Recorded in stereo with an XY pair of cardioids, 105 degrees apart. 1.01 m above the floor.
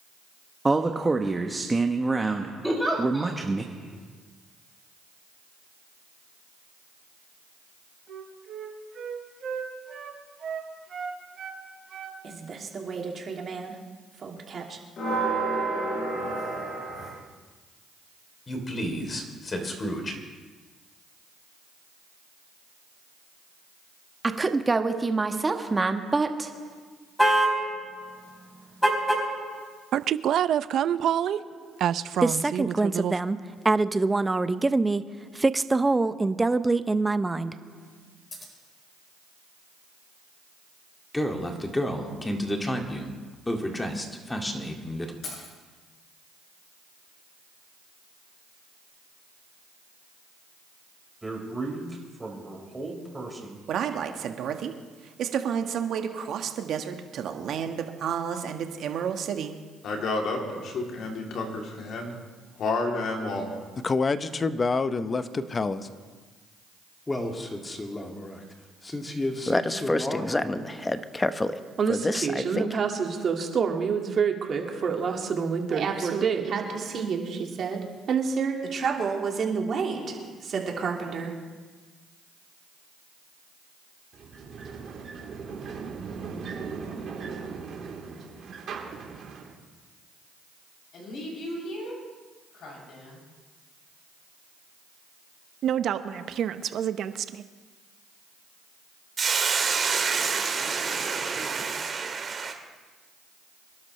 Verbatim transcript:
All the courtiers standing round were much amazed. Is this the way to treat a man? Foamed Ketch. You please, said Scrooge. I couldn't go with you myself, ma'am, but... Aren't you glad I've come, Polly? Asked Phronsie. This second glimpse little... of them, added to the one already given me, fixed the whole indelibly in my mind. Girl after girl came to the tribune, overdressed, fascinating little... There breathed from her whole person. What I'd like, said Dorothy, is to find some way to cross the desert to the land of Oz and its Emerald City. I got up and shook Andy Tucker's hand, hard and long. The coadjutor bowed and left the palace. Well, said Sir Lamorak, since he has... Let us so first long... examine the head carefully. On this, this occasion, think... the passage, though stormy, was very quick, for it lasted only thirty-four days. I absolutely had to see you, she said. And the ser- The trouble was in the wait, said the carpenter. No doubt my appearance was against me.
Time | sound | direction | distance
0.7 | a man speaking | 15° right | 0.9 m
2.6 | a giggle | 5° left | 6 m
8.1 | a flute | 45° right | 5 m
12.2 | a woman speaking | 40° right | 2.5 m
15.0 | a bell | 55° left | 6.5 m
18.5 | a man speaking | 35° left | 3 m
24.2 | a woman speaking | 15° right | 1.3 m
27.2 | a car horn | 5° left | 4 m
29.9 | a woman speaking | 60° right | 0.5 m
32.2 | a woman speaking | 15° right | 0.6 m
38.3 | scissors | 30° left | 4.5 m
41.1 | a man speaking | 15° left | 2 m
45.2 | keys jangling | 55° left | 8.5 m
51.2 | a man speaking | 10° right | 4.5 m
53.7 | a man speaking | 65° right | 1.5 m
59.8 | a man speaking | 70° left | 3 m
63.8 | a man speaking | 35° left | 0.7 m
67.1 | a man speaking | 25° left | 2.5 m
69.5 | a man speaking | 15° left | 0.8 m
71.8 | a woman speaking | 45° right | 2 m
75.7 | a woman speaking | 55° right | 3 m
78.6 | a woman speaking | 45° right | 3 m
84.1 | a sliding door | 55° right | 3.5 m
90.9 | a woman speaking | 60° left | 7 m
95.6 | a woman speaking | 60° right | 0.8 m
99.2 | a hiss | 35° right | 1.9 m